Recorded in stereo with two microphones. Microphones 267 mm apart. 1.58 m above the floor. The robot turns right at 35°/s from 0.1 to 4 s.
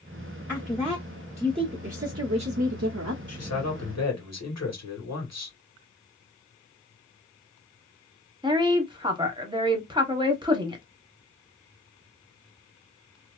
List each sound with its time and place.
0.5 s a woman speaking: 175° left, 0.8 m; by 3.2 s 95° right, 0.8 m
3.3 s a man speaking: 60° left (ahead or behind), 1.8 m; by 5.6 s 75° left (ahead or behind), 1.8 m
8.4 s a woman speaking: 15° right (ahead or behind), 1.0 m